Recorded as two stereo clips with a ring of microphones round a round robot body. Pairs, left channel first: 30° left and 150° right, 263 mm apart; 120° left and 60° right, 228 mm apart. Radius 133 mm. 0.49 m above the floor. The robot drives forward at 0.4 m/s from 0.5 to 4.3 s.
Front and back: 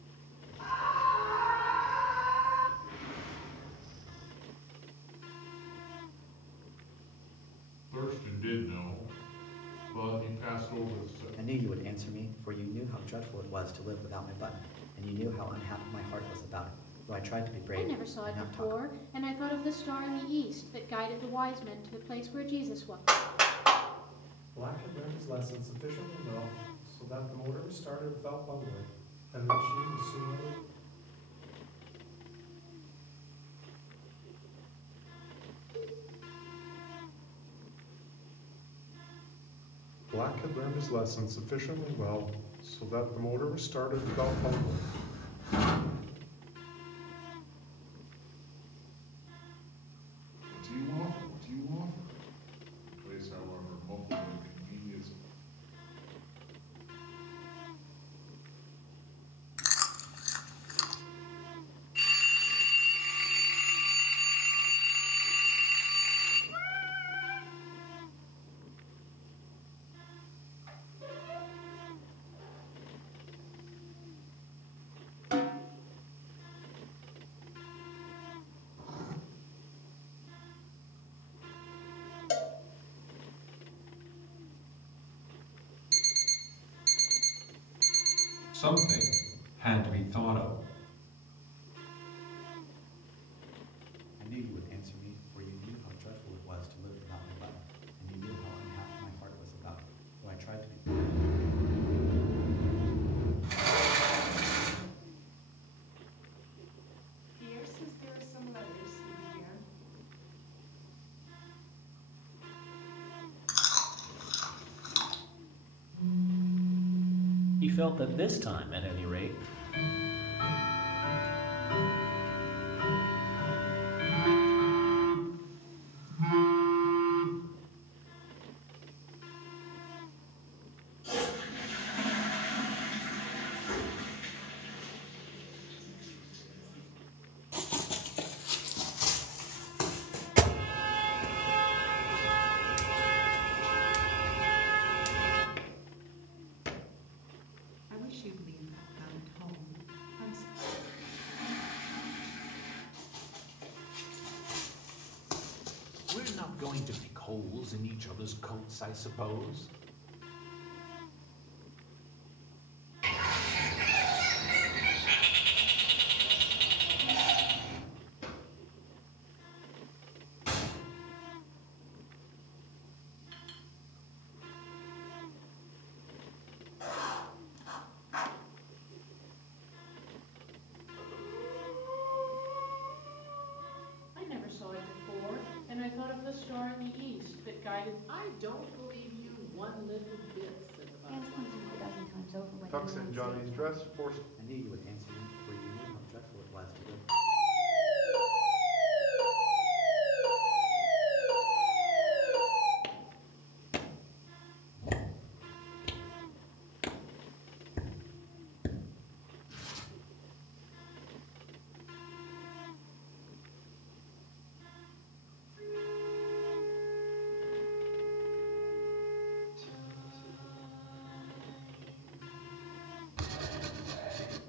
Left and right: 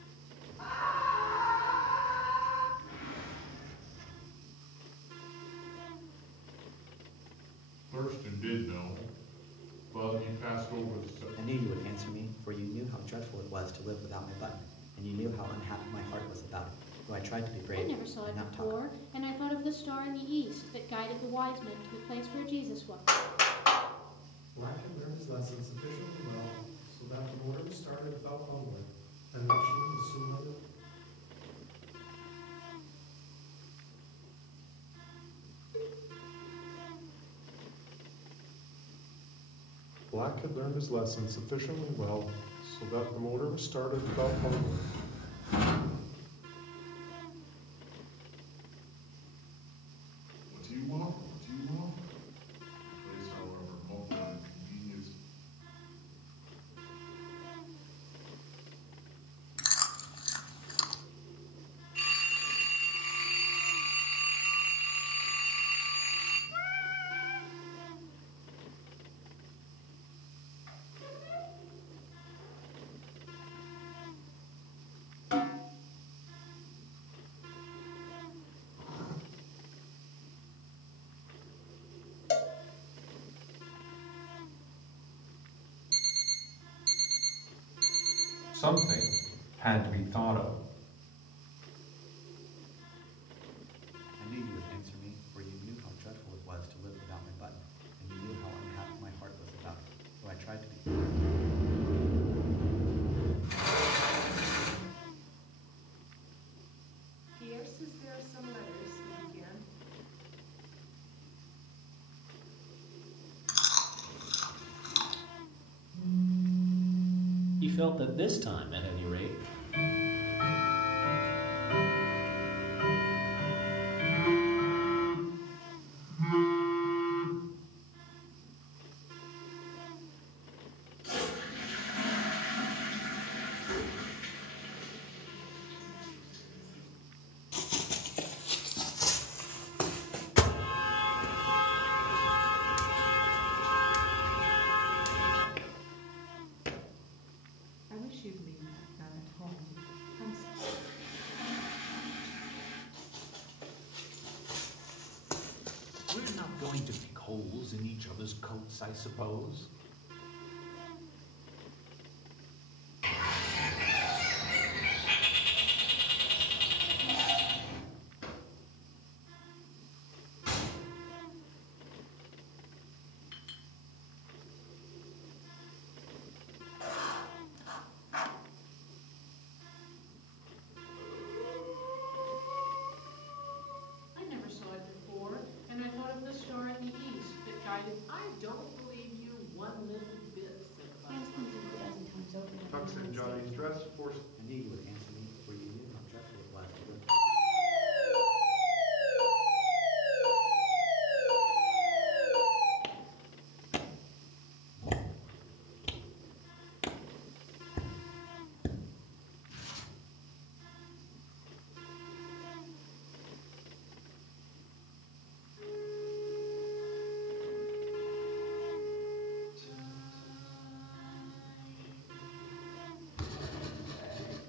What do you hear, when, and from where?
0.6 s a scream: 40° left, 1.2 m; by 2.7 s 145° left, 1.2 m
2.8 s a whoosh: 85° left, 4.5 m; by 4.4 s 95° left, 4.5 m
7.9 s a man speaking: 30° left, 3 m
11.4 s a man speaking: 75° left, 1.3 m
17.8 s a woman speaking: 90° left, 0.8 m
23.1 s a clap: 125° left, 1.9 m
24.6 s a man speaking: 115° left, 3.5 m
29.5 s a piano: 135° left, 1.1 m
35.7 s a cowbell: 145° left, 1.5 m
40.1 s a man speaking: 60° left, 1.3 m
43.9 s a drawer: 85° left, 4 m
50.5 s a man speaking: 135° left, 2.5 m
54.1 s a snare drum: 160° left, 2 m
59.6 s chewing: 50° left, 0.6 m
62.0 s a phone ringing: 120° left, 1.7 m
66.5 s singing: 75° left, 0.7 m
70.7 s a squeak: 135° left, 2.5 m
75.3 s a snare drum: 155° left, 2.5 m
78.8 s writing: 160° left, 1.3 m
82.3 s a cowbell: 75° left, 0.8 m
85.9 s an alarm clock: 120° right, 0.6 m
88.5 s a man speaking: 40° left, 3 m
94.2 s a man speaking: 20° left, 1.3 m
100.9 s a sliding door: 25° left, 4.5 m
103.4 s a sliding door: 165° left, 1.3 m
107.4 s a woman speaking: 25° left, 2.5 m
113.5 s chewing: 75° left, 1.1 m
115.9 s a pop: 150° right, 0.7 m
117.6 s a man speaking: 80° right, 0.7 m
119.4 s ticking: 65° left, 1.5 m
124.1 s a phone buzzing: 150° right, 1.4 m
131.0 s a toilet flushing: 95° left, 4 m
137.5 s running footsteps: 130° left, 0.7 m; by 140.3 s 35° left, 2 m
140.4 s an alarm: 150° left, 0.8 m
145.6 s a clap: 75° left, 1.1 m
147.9 s a woman speaking: 145° right, 1.7 m
150.6 s a toilet flushing: 60° left, 4 m
152.9 s running footsteps: 50° left, 2.5 m; by 157.1 s 70° right, 0.6 m
156.1 s a man speaking: 90° left, 1.1 m
163.0 s a bird: 165° left, 1.7 m
168.2 s a drawer: 95° left, 3 m
170.5 s a gunshot: 95° left, 4.5 m
173.3 s a clink: 135° left, 2.5 m
176.8 s writing: 80° left, 1.3 m
181.0 s breathing: 135° left, 2.5 m
184.2 s a woman speaking: 115° left, 4 m
188.1 s a woman speaking: 140° left, 2.5 m
191.1 s a woman speaking: 70° right, 0.7 m
192.7 s a man speaking: 125° left, 2.5 m
194.4 s a man speaking: 100° left, 1.0 m
197.1 s a fire alarm: 80° left, 3.5 m
202.8 s a clap: 70° left, 0.8 m
209.5 s tearing paper: 105° left, 4 m
215.6 s a flute: 170° right, 1.2 m
219.6 s singing: 95° left, 4 m
223.2 s writing: 165° right, 0.6 m